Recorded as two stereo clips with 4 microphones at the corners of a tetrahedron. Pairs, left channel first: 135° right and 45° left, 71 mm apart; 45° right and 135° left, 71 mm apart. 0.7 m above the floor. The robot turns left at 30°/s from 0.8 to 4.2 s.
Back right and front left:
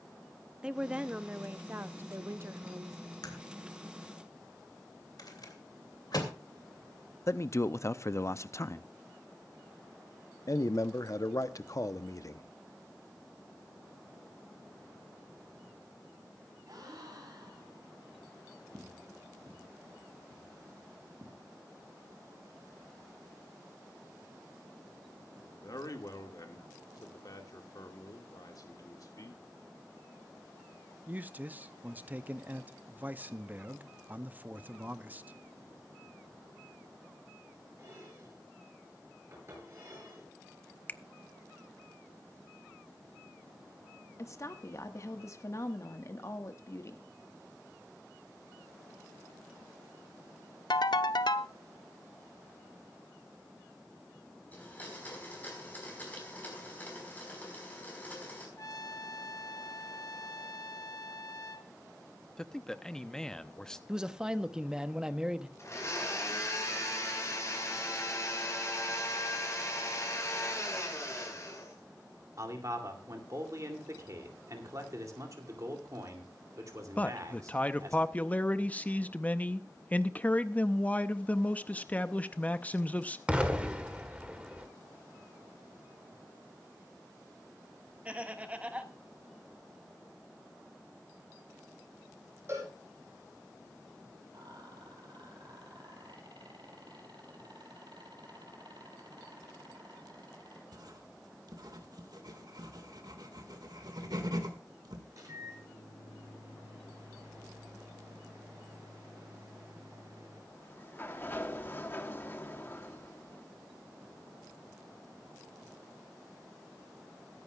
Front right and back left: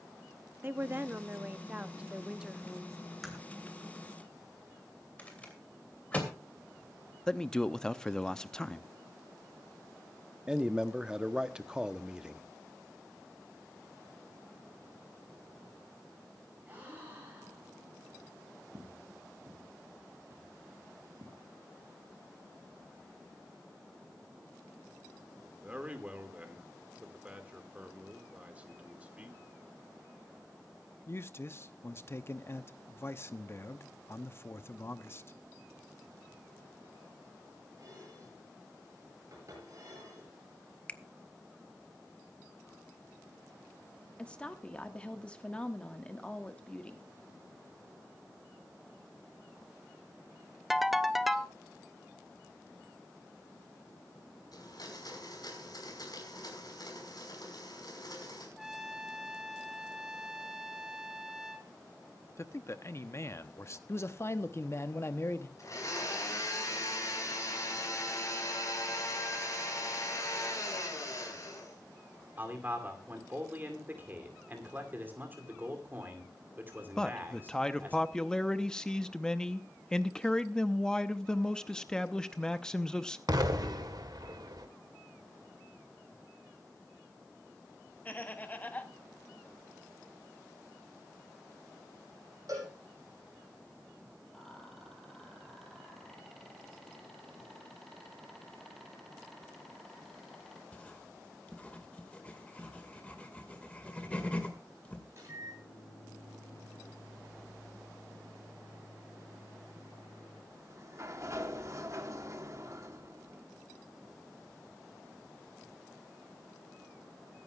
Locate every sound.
0.6 s a woman speaking: 115° left, 0.7 m; by 3.0 s 50° left, 0.7 m
3.2 s a crack: 130° right, 3 m; by 3.4 s 135° right, 3 m
5.2 s a rattle: 115° right, 2.5 m
7.3 s a man speaking: 120° right, 0.5 m
10.5 s a man speaking: 150° right, 0.8 m
16.7 s a gasp: 70° left, 6 m
18.7 s footsteps: 95° left, 5.5 m; by 21.4 s 85° left, 6.5 m
25.6 s a man speaking: 160° right, 1.9 m
31.1 s a man speaking: 10° right, 0.6 m
37.8 s dishes clattering: 95° left, 9.5 m
40.9 s a finger snap: 100° right, 0.5 m
44.2 s a woman speaking: 115° right, 1.4 m
50.7 s a ringtone: 140° right, 0.6 m
54.5 s a blender: 70° right, 5 m
58.6 s a trumpet: 145° right, 1.0 m
62.4 s a man speaking: 60° right, 0.8 m
63.9 s a man speaking: 30° right, 0.8 m
65.6 s a blender: 85° right, 5 m
72.4 s a man speaking: 75° left, 2.5 m
77.0 s a man speaking: 110° right, 0.7 m
83.3 s an explosion: 120° left, 1.5 m
88.0 s laughter: 10° right, 1.1 m
92.5 s a cowbell: 95° left, 6.5 m
94.3 s a rattle: 40° left, 4 m
100.7 s writing: 25° left, 2.0 m
105.1 s a microwave: 85° left, 8.5 m
110.5 s a sliding door: 170° left, 1.2 m